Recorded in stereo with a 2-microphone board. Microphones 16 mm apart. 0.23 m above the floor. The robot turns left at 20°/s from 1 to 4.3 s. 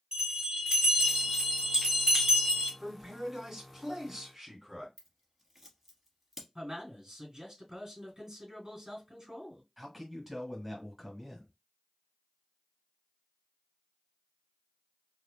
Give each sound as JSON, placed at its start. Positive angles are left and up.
{"t": 0.1, "sound": "a bell", "azimuth_deg": -80, "distance_m": 2.0}
{"t": 2.8, "sound": "a man speaking", "azimuth_deg": -120, "distance_m": 1.8}
{"t": 5.0, "sound": "scissors", "side_deg": -20, "distance_m": 1.7}
{"t": 6.5, "sound": "a man speaking", "side_deg": -30, "distance_m": 2.0}
{"t": 9.8, "sound": "a man speaking", "side_deg": -10, "distance_m": 1.3}